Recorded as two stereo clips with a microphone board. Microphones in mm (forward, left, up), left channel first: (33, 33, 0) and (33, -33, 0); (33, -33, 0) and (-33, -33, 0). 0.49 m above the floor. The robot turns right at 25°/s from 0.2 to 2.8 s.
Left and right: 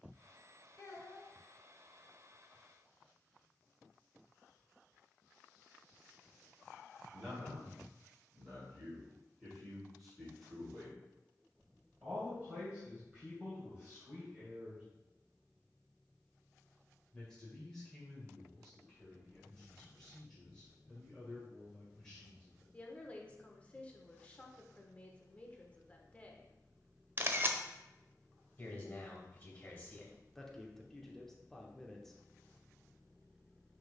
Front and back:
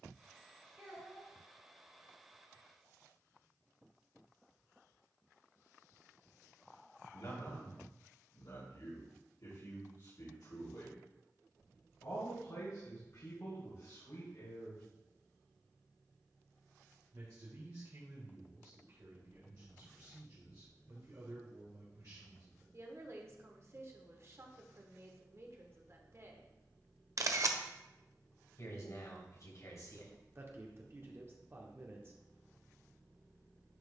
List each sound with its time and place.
0.8 s a child speaking: 110° left, 3 m; by 1.3 s 125° left, 3 m
7.1 s a man speaking: straight ahead, 3.5 m
12.0 s a man speaking: 20° right, 2.5 m
17.1 s a man speaking: 170° left, 1.7 m
22.7 s a woman speaking: 155° left, 1.1 m
27.2 s a camera shutter: 145° right, 0.6 m
28.6 s a man speaking: 25° left, 2.5 m
30.4 s a man speaking: 170° left, 1.1 m